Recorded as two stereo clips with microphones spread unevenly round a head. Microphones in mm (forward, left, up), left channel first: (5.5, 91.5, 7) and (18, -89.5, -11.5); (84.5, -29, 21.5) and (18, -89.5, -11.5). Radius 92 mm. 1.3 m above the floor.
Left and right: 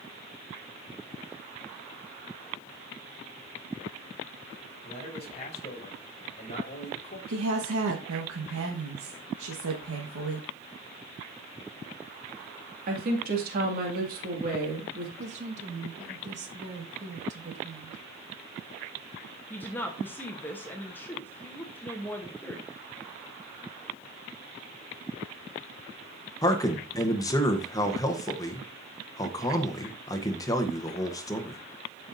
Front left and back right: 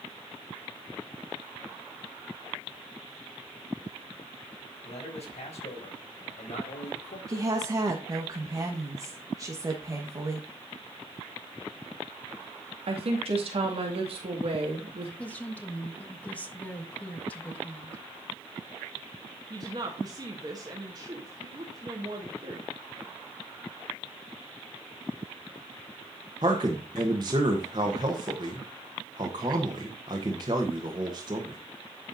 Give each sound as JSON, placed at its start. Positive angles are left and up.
{"t": 4.8, "sound": "a man speaking", "azimuth_deg": 35, "distance_m": 4.5}
{"t": 7.3, "sound": "a woman speaking", "azimuth_deg": -85, "distance_m": 1.4}
{"t": 12.9, "sound": "a woman speaking", "azimuth_deg": -130, "distance_m": 2.5}
{"t": 15.2, "sound": "a woman speaking", "azimuth_deg": -35, "distance_m": 1.7}
{"t": 19.5, "sound": "a woman speaking", "azimuth_deg": 175, "distance_m": 1.0}
{"t": 26.4, "sound": "a man speaking", "azimuth_deg": 165, "distance_m": 1.0}